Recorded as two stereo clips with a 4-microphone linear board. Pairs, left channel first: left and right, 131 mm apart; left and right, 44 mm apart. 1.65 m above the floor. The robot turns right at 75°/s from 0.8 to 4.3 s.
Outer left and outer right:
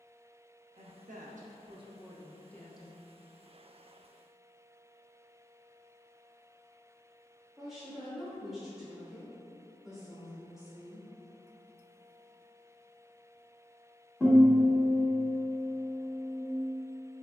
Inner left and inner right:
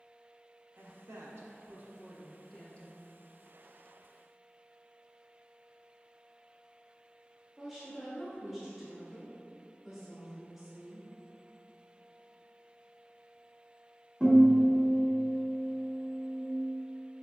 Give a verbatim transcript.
And that was more than dead. Why should I not wish to tell you? The song was saying.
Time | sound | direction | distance
0.8 | a woman speaking | 115° right | 0.6 m
7.6 | a woman speaking | 5° right (ahead or behind) | 1.1 m
14.2 | a guitar | 15° left (ahead or behind) | 1.6 m